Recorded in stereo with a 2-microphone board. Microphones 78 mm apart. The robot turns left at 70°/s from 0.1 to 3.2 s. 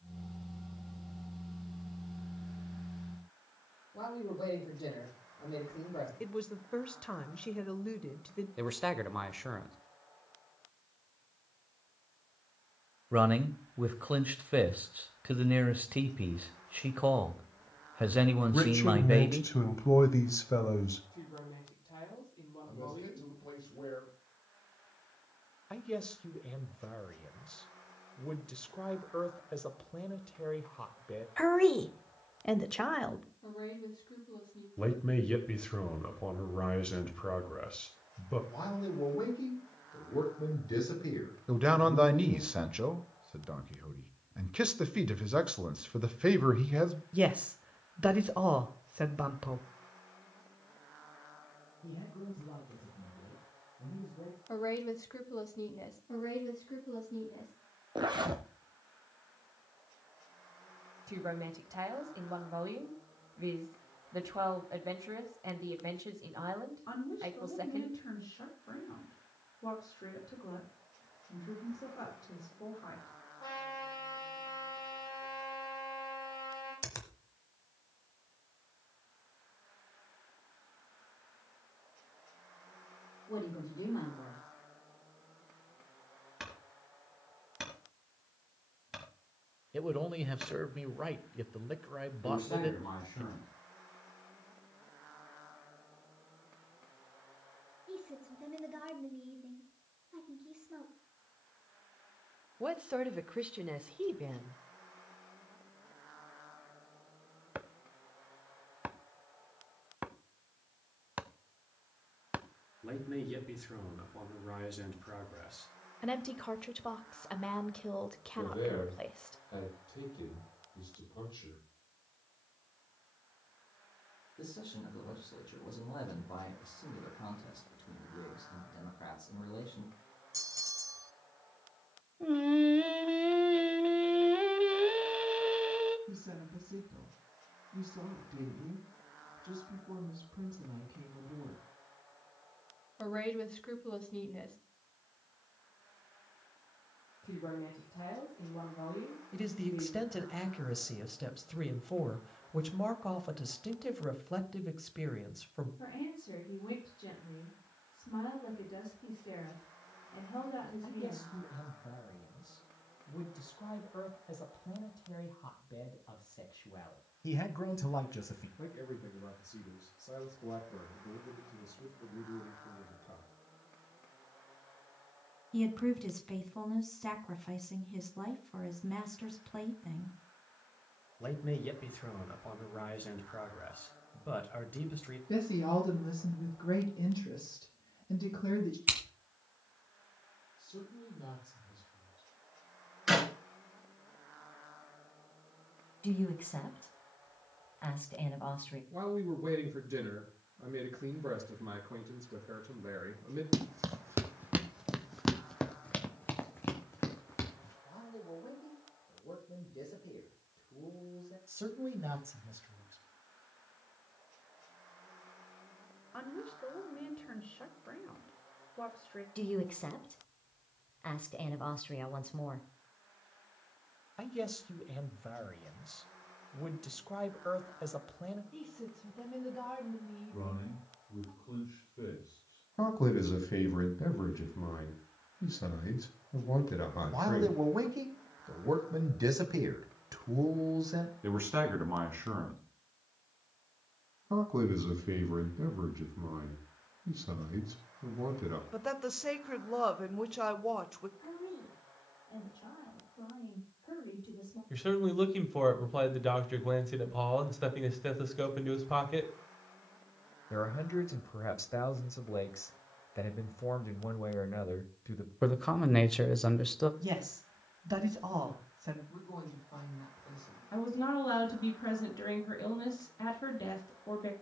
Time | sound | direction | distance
3.9 | a man speaking | 80° left | 9 m
6.2 | a woman speaking | 10° left (ahead or behind) | 0.9 m
8.6 | a man speaking | 5° right (ahead or behind) | 0.9 m
13.1 | a man speaking | 20° right (ahead or behind) | 1.0 m
18.5 | a man speaking | 40° left (ahead or behind) | 1.5 m
21.1 | a woman speaking | 75° left (ahead or behind) | 6.5 m
22.6 | a man speaking | 70° left (ahead or behind) | 7.5 m
25.7 | a man speaking | 10° left (ahead or behind) | 1.1 m
31.4 | a woman speaking | 5° left (ahead or behind) | 1.0 m
33.4 | a woman speaking | 80° left | 6 m
34.8 | a man speaking | 10° left (ahead or behind) | 1.4 m
38.5 | a man speaking | 65° left (ahead or behind) | 5.5 m
41.5 | a man speaking | 15° right (ahead or behind) | 1.0 m
47.1 | a man speaking | 20° right (ahead or behind) | 0.9 m
51.8 | a man speaking | 75° left (ahead or behind) | 7.5 m
54.5 | a woman speaking | 45° left (ahead or behind) | 1.5 m
56.1 | a woman speaking | 60° left (ahead or behind) | 5.5 m
58.0 | a zipper | 70° right (ahead or behind) | 1.4 m
61.1 | a woman speaking | 50° right (ahead or behind) | 2.0 m
66.9 | a woman speaking | 55° left (ahead or behind) | 5.5 m
73.4 | a trumpet | 85° left | 7.5 m
76.8 | a finger snap | 40° left (ahead or behind) | 1.4 m
83.3 | a woman speaking | 55° left (ahead or behind) | 7 m
86.4 | a clunk | 5° right (ahead or behind) | 4.5 m
89.7 | a man speaking | 10° right (ahead or behind) | 1.0 m
92.2 | a man speaking | 75° left (ahead or behind) | 6.5 m
97.9 | a woman speaking | 10° right (ahead or behind) | 4.5 m
102.6 | a woman speaking | 15° right (ahead or behind) | 1.0 m
107.5 | chopping | 20° right (ahead or behind) | 0.5 m
112.8 | a man speaking | centre (ahead or behind) | 4 m
116.0 | a woman speaking | 10° left (ahead or behind) | 0.9 m
118.4 | a man speaking | 75° left (ahead or behind) | 9 m
124.4 | a man speaking | 70° left (ahead or behind) | 5 m
130.3 | a bell | 45° right (ahead or behind) | 1.0 m
132.2 | singing | 15° right (ahead or behind) | 1.0 m
136.1 | a woman speaking | 65° right (ahead or behind) | 4 m
143.0 | a woman speaking | 10° left (ahead or behind) | 1.7 m
147.2 | a woman speaking | 80° left | 5.5 m
149.3 | a man speaking | centre (ahead or behind) | 1.7 m
155.8 | a woman speaking | 80° left | 6.5 m
160.8 | a man speaking | 60° left (ahead or behind) | 2 m
167.2 | a man speaking | 45° left (ahead or behind) | 1.6 m
168.6 | a man speaking | 50° left (ahead or behind) | 4 m
175.5 | a woman speaking | 5° left (ahead or behind) | 2.5 m
181.2 | a man speaking | 20° left (ahead or behind) | 2.0 m
185.3 | a woman speaking | 70° left (ahead or behind) | 4.5 m
188.9 | scissors | 25° right (ahead or behind) | 1.8 m
190.6 | a man speaking | 75° left (ahead or behind) | 8.5 m
193.1 | a clap | 5° right (ahead or behind) | 4 m
196.0 | a woman speaking | 20° left (ahead or behind) | 2 m
198.9 | a man speaking | 40° right (ahead or behind) | 4.5 m
203.5 | running footsteps | 50° right (ahead or behind) | 1.0 m
207.8 | a man speaking | 75° left (ahead or behind) | 8.5 m
211.5 | a man speaking | 35° right (ahead or behind) | 1.9 m
216.1 | a woman speaking | 15° left (ahead or behind) | 1.5 m
219.3 | a woman speaking | 15° left (ahead or behind) | 1.3 m
224.2 | a man speaking | 5° left (ahead or behind) | 1.5 m
228.5 | a woman speaking | 10° left (ahead or behind) | 1.9 m
230.3 | a man speaking | 55° left (ahead or behind) | 7 m
232.8 | a man speaking | 50° left (ahead or behind) | 2 m
237.1 | a man speaking | 55° right (ahead or behind) | 1.8 m
241.2 | a man speaking | 35° right (ahead or behind) | 2.5 m
244.3 | a man speaking | 55° right (ahead or behind) | 2.5 m
248.7 | a woman speaking | 5° right (ahead or behind) | 1.0 m
251.2 | a woman speaking | 80° left | 8 m
254.7 | a man speaking | centre (ahead or behind) | 1.6 m
260.5 | a man speaking | 40° left (ahead or behind) | 1.2 m
265.4 | a man speaking | 5° left (ahead or behind) | 0.9 m
267.0 | a man speaking | 55° right (ahead or behind) | 2.5 m
269.1 | a woman speaking | 75° left (ahead or behind) | 6 m
270.7 | a woman speaking | 55° left (ahead or behind) | 4.5 m